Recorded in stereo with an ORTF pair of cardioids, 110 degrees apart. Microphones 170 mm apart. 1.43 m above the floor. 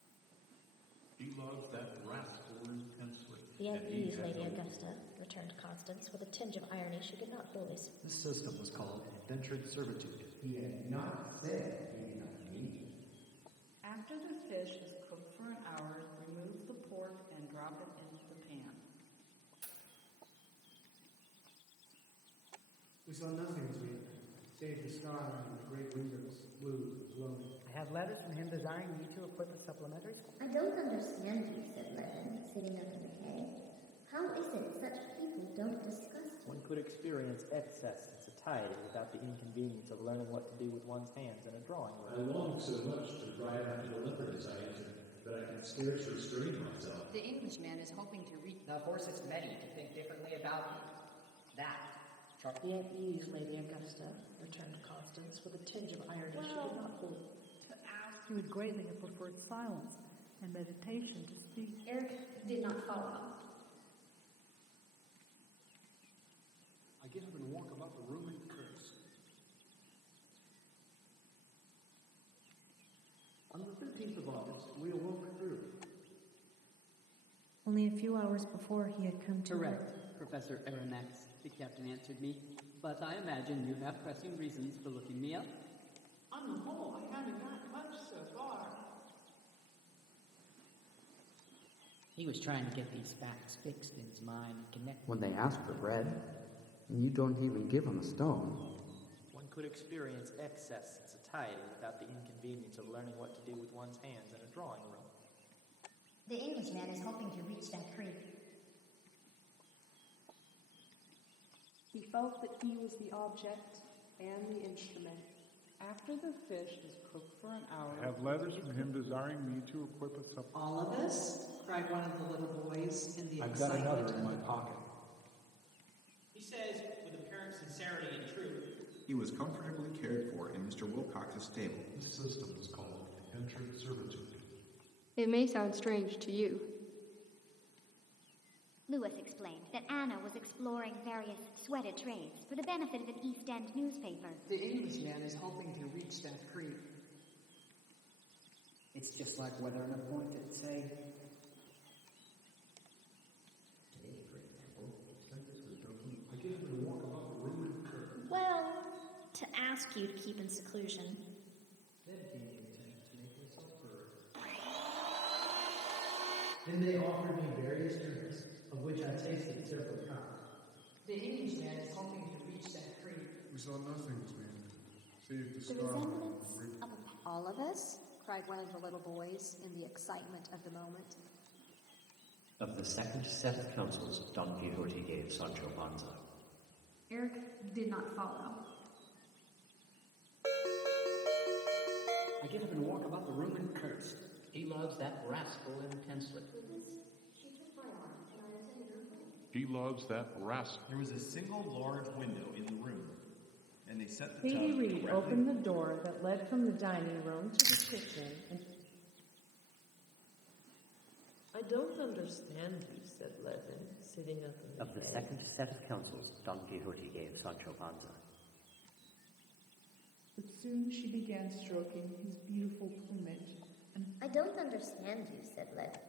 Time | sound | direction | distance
1.2 | a man speaking | 40° right | 2 m
3.6 | a woman speaking | 30° left | 0.8 m
8.0 | a man speaking | 65° right | 1.5 m
10.4 | a man speaking | 35° right | 4.5 m
13.8 | a woman speaking | 45° right | 1.4 m
19.6 | a dropped coin | 40° right | 3 m
23.1 | a man speaking | 45° right | 3.5 m
27.7 | a man speaking | 10° left | 0.9 m
30.4 | a woman speaking | 60° right | 1.3 m
36.5 | a man speaking | 35° left | 0.5 m
42.1 | a man speaking | 30° right | 5.5 m
47.1 | a woman speaking | 70° right | 1.0 m
48.7 | a man speaking | 65° right | 1.6 m
52.6 | a woman speaking | 30° right | 1.4 m
56.2 | a woman speaking | 50° right | 2.5 m
58.3 | a woman speaking | 10° right | 0.7 m
61.9 | a woman speaking | 35° right | 2.5 m
67.0 | a man speaking | 30° right | 1.5 m
73.5 | a man speaking | 25° right | 1.5 m
77.7 | a woman speaking | 65° right | 0.7 m
79.5 | a man speaking | 5° left | 0.7 m
86.3 | a woman speaking | 40° right | 3.5 m
92.2 | a man speaking | 35° right | 0.9 m
95.1 | a man speaking | 25° left | 0.7 m
99.3 | a man speaking | 5° right | 0.8 m
106.3 | a woman speaking | straight ahead | 1.2 m
111.9 | a woman speaking | 65° left | 0.5 m
115.8 | a woman speaking | 30° left | 0.5 m
117.9 | a man speaking | 10° right | 0.7 m
120.5 | a woman speaking | 50° right | 3.5 m
123.4 | a man speaking | 30° right | 1.2 m
126.3 | a man speaking | 55° right | 5 m
129.1 | a man speaking | 15° right | 2 m
131.9 | a man speaking | 35° right | 3.5 m
135.2 | a woman speaking | 5° left | 0.5 m
138.9 | a woman speaking | 5° left | 0.6 m
144.5 | a woman speaking | 20° right | 1.2 m
148.9 | a man speaking | 50° right | 2 m
153.9 | a man speaking | 35° right | 4 m
156.3 | a man speaking | 45° right | 4 m
158.2 | a woman speaking | 45° right | 0.9 m
162.1 | a man speaking | 65° right | 2 m
164.3 | a blender | 40° right | 0.6 m
166.7 | a man speaking | 40° right | 4 m
171.0 | a woman speaking | 35° right | 3.5 m
173.5 | a man speaking | 30° right | 2.5 m
175.7 | a woman speaking | 25° right | 1.1 m
177.2 | a woman speaking | 25° left | 0.6 m
182.6 | a man speaking | 45° right | 1.4 m
187.1 | a woman speaking | 15° right | 2 m
190.4 | a ringtone | 20° right | 0.9 m
192.4 | a man speaking | 40° right | 1.6 m
194.5 | a man speaking | 30° right | 2 m
196.5 | a woman speaking | 65° right | 5 m
199.5 | a man speaking | 5° right | 0.6 m
200.9 | a man speaking | 65° left | 0.9 m
204.4 | a woman speaking | 20° right | 0.5 m
207.6 | crumpling | 20° right | 0.6 m
211.5 | a woman speaking | 45° left | 0.7 m
214.8 | a man speaking | 10° right | 0.8 m
220.4 | a woman speaking | 60° right | 1.1 m
224.2 | a woman speaking | 70° left | 0.8 m